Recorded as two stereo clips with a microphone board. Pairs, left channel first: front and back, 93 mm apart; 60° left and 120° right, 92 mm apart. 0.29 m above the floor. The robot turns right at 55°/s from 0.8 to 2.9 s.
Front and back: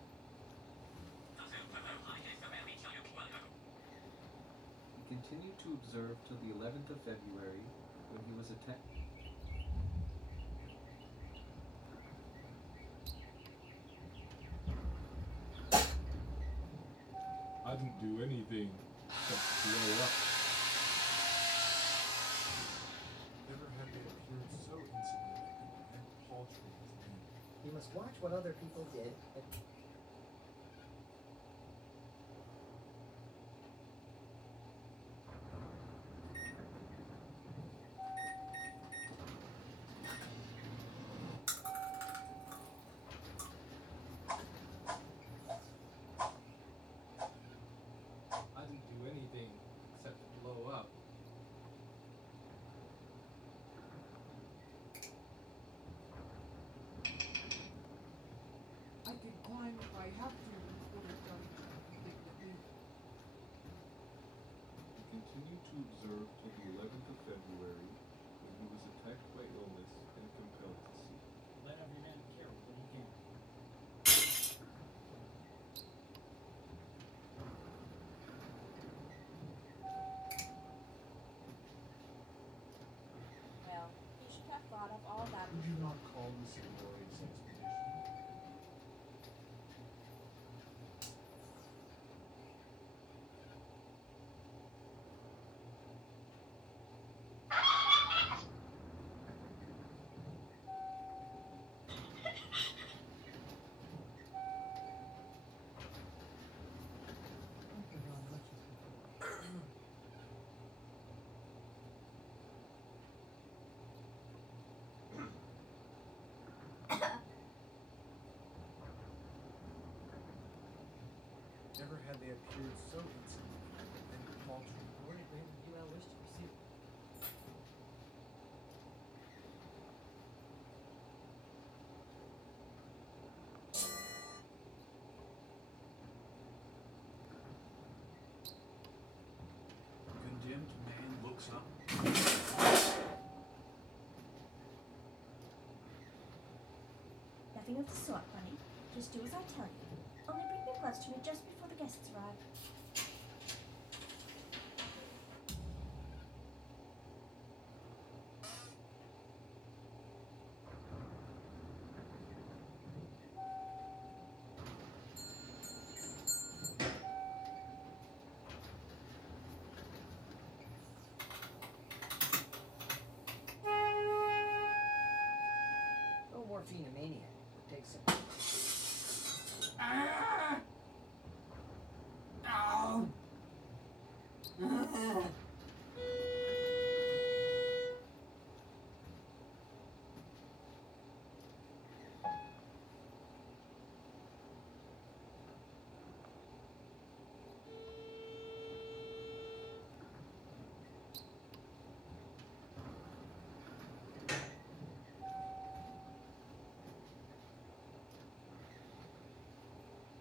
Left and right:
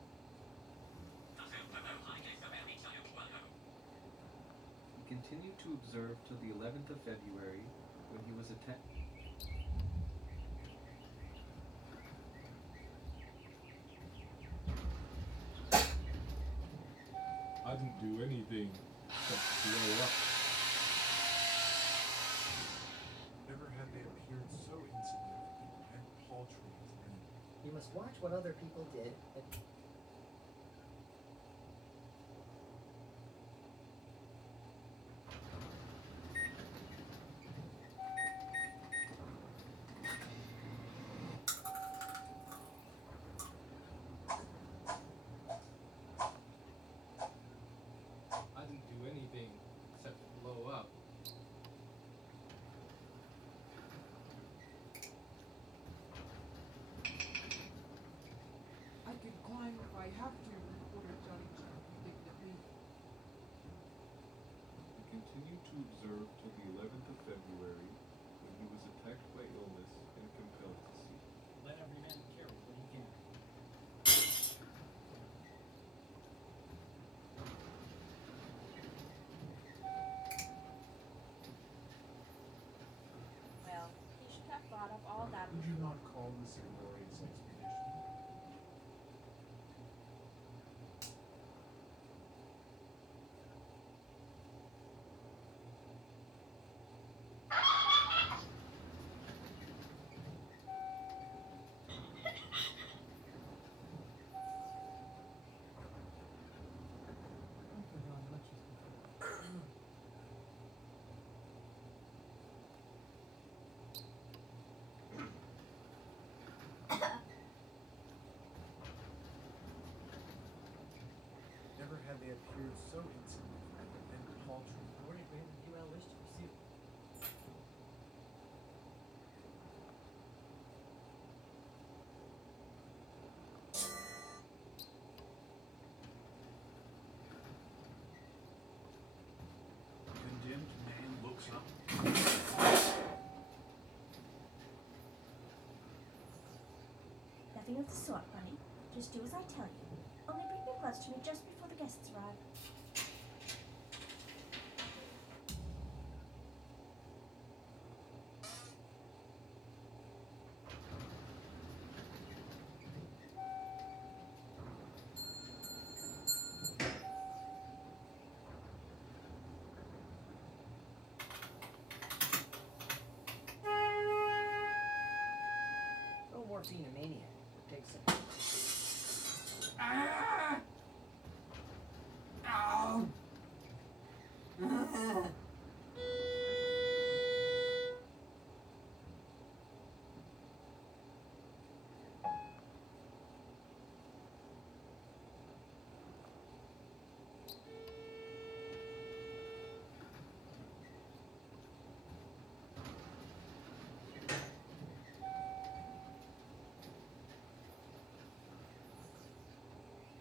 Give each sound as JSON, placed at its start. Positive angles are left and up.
{"t": 1.4, "sound": "whispering", "azimuth_deg": -30, "distance_m": 1.0}
{"t": 5.0, "sound": "a man speaking", "azimuth_deg": -155, "distance_m": 3.0}
{"t": 8.8, "sound": "a bird", "azimuth_deg": 170, "distance_m": 1.1}
{"t": 15.7, "sound": "dishes clattering", "azimuth_deg": -170, "distance_m": 2.5}
{"t": 17.6, "sound": "a man speaking", "azimuth_deg": 0, "distance_m": 1.2}
{"t": 19.1, "sound": "a drill", "azimuth_deg": -150, "distance_m": 2.0}
{"t": 23.4, "sound": "a man speaking", "azimuth_deg": 170, "distance_m": 2.5}
{"t": 27.6, "sound": "a man speaking", "azimuth_deg": -170, "distance_m": 1.9}
{"t": 29.5, "sound": "a pop", "azimuth_deg": 170, "distance_m": 2.5}
{"t": 36.2, "sound": "a microwave", "azimuth_deg": 160, "distance_m": 2.0}
{"t": 41.5, "sound": "chewing", "azimuth_deg": -140, "distance_m": 1.6}
{"t": 44.3, "sound": "a whoosh", "azimuth_deg": 115, "distance_m": 1.1}
{"t": 48.5, "sound": "a man speaking", "azimuth_deg": 160, "distance_m": 1.7}
{"t": 54.9, "sound": "a finger snap", "azimuth_deg": -155, "distance_m": 1.6}
{"t": 57.0, "sound": "tapping", "azimuth_deg": 170, "distance_m": 3.0}
{"t": 59.0, "sound": "a woman speaking", "azimuth_deg": 160, "distance_m": 2.5}
{"t": 65.0, "sound": "a man speaking", "azimuth_deg": 180, "distance_m": 2.5}
{"t": 71.6, "sound": "a man speaking", "azimuth_deg": 175, "distance_m": 3.0}
{"t": 74.0, "sound": "breaking glass", "azimuth_deg": 85, "distance_m": 0.7}
{"t": 80.3, "sound": "a finger snap", "azimuth_deg": -160, "distance_m": 2.5}
{"t": 83.6, "sound": "a woman speaking", "azimuth_deg": -175, "distance_m": 2.5}
{"t": 85.5, "sound": "a man speaking", "azimuth_deg": -160, "distance_m": 1.7}
{"t": 91.0, "sound": "a finger snap", "azimuth_deg": -160, "distance_m": 1.7}
{"t": 97.5, "sound": "a scream", "azimuth_deg": 120, "distance_m": 1.7}
{"t": 101.9, "sound": "laughter", "azimuth_deg": -70, "distance_m": 0.9}
{"t": 107.7, "sound": "a man speaking", "azimuth_deg": -5, "distance_m": 1.3}
{"t": 109.2, "sound": "throat clearing", "azimuth_deg": -100, "distance_m": 1.5}
{"t": 115.1, "sound": "a cough", "azimuth_deg": -160, "distance_m": 1.8}
{"t": 116.9, "sound": "a cough", "azimuth_deg": 35, "distance_m": 1.2}
{"t": 121.8, "sound": "a man speaking", "azimuth_deg": -150, "distance_m": 0.9}
{"t": 125.0, "sound": "a man speaking", "azimuth_deg": 165, "distance_m": 1.6}
{"t": 127.1, "sound": "keys jangling", "azimuth_deg": 170, "distance_m": 2.0}
{"t": 133.7, "sound": "a chime", "azimuth_deg": 175, "distance_m": 3.0}
{"t": 140.1, "sound": "a man speaking", "azimuth_deg": -165, "distance_m": 3.0}
{"t": 141.9, "sound": "a splash", "azimuth_deg": -100, "distance_m": 0.9}
{"t": 147.6, "sound": "a woman speaking", "azimuth_deg": -155, "distance_m": 1.2}
{"t": 152.5, "sound": "a squeak", "azimuth_deg": 180, "distance_m": 2.0}
{"t": 155.5, "sound": "a thud", "azimuth_deg": -150, "distance_m": 0.8}
{"t": 158.4, "sound": "a cupboard door", "azimuth_deg": 140, "distance_m": 0.9}
{"t": 165.2, "sound": "a bell", "azimuth_deg": -160, "distance_m": 2.5}
{"t": 166.8, "sound": "a gunshot", "azimuth_deg": 145, "distance_m": 0.8}
{"t": 171.2, "sound": "typing on a keyboard", "azimuth_deg": 175, "distance_m": 2.0}
{"t": 173.6, "sound": "a flute", "azimuth_deg": 155, "distance_m": 1.2}
{"t": 176.3, "sound": "a man speaking", "azimuth_deg": -170, "distance_m": 1.5}
{"t": 178.1, "sound": "breaking glass", "azimuth_deg": -150, "distance_m": 1.0}
{"t": 179.8, "sound": "a shout", "azimuth_deg": -175, "distance_m": 2.5}
{"t": 185.9, "sound": "a violin", "azimuth_deg": -45, "distance_m": 1.3}
{"t": 192.2, "sound": "a piano", "azimuth_deg": -30, "distance_m": 0.8}
{"t": 197.6, "sound": "a violin", "azimuth_deg": 165, "distance_m": 1.3}
{"t": 204.3, "sound": "a gunshot", "azimuth_deg": 90, "distance_m": 1.2}